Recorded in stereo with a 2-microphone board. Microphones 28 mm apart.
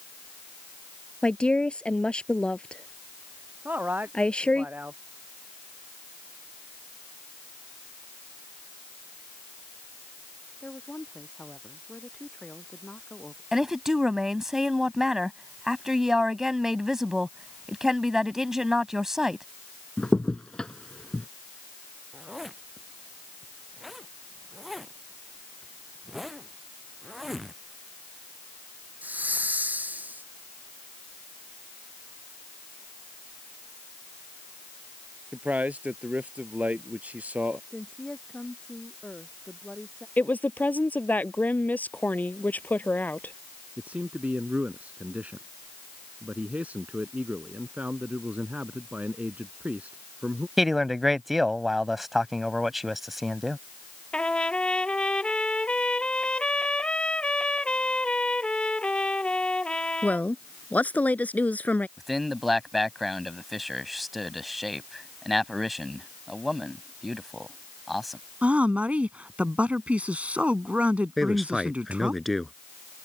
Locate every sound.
1.2 s a woman speaking: 35° left (ahead or behind)
3.6 s a man speaking: 80° right
10.6 s a woman speaking: 50° left (ahead or behind)
13.5 s a woman speaking: 15° right (ahead or behind)
20.0 s a crack: 30° left (ahead or behind)
22.1 s a zipper: 5° right (ahead or behind)
29.0 s a hiss: 85° right
35.3 s a man speaking: 60° right (ahead or behind)
37.7 s a woman speaking: 25° left (ahead or behind)
40.2 s a woman speaking: 80° left
43.8 s a man speaking: 60° right (ahead or behind)
50.6 s a man speaking: 5° right (ahead or behind)
54.1 s a trumpet: 35° left (ahead or behind)
60.0 s a woman speaking: 70° left (ahead or behind)
62.0 s a man speaking: centre (ahead or behind)
68.4 s a woman speaking: 50° right (ahead or behind)
71.2 s a man speaking: centre (ahead or behind)